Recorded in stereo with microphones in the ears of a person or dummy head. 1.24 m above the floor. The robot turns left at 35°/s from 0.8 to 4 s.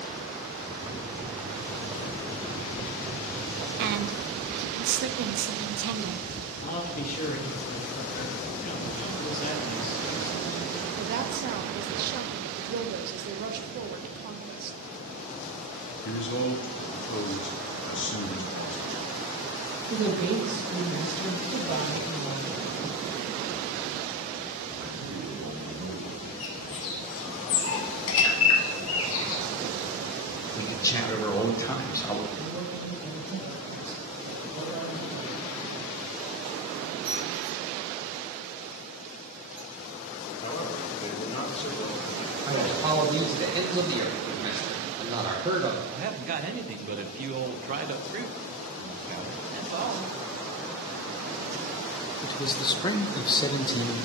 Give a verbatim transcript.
And it's slipping, slipping tender. I'll have to be sure it gets those avenues. That sound was the shouting of the builders as they rushed forward to conquest. It is all closed as soon as possible. To the gates, we must turn goodbye and wander. We could chat over old times, how would Apologies, the ends of the earth was missed, and not a herd of them. I haven't got anything but a few old dried up fruit. That's all. It was the spring of seventeen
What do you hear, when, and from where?
3.8 s a woman speaking: 50° right (ahead or behind), 0.6 m; by 6.2 s 55° right (ahead or behind), 0.6 m
6.6 s a man speaking: 45° left (ahead or behind), 1.7 m
11.0 s a woman speaking: 50° right (ahead or behind), 0.9 m
16.1 s a man speaking: 60° left (ahead or behind), 0.8 m
19.9 s a woman speaking: 55° right (ahead or behind), 2 m
24.8 s a man speaking: 75° right (ahead or behind), 2.5 m
26.4 s a bird: 65° left (ahead or behind), 1.0 m
30.6 s a man speaking: 15° left (ahead or behind), 1.1 m
32.4 s a man speaking: 50° right (ahead or behind), 1.8 m
37.0 s a squeak: 10° right (ahead or behind), 0.8 m
40.4 s a man speaking: 30° left (ahead or behind), 1.3 m
42.5 s a man speaking: 20° right (ahead or behind), 1.3 m
45.9 s a man speaking: 35° right (ahead or behind), 0.7 m
52.2 s a man speaking: 20° left (ahead or behind), 0.5 m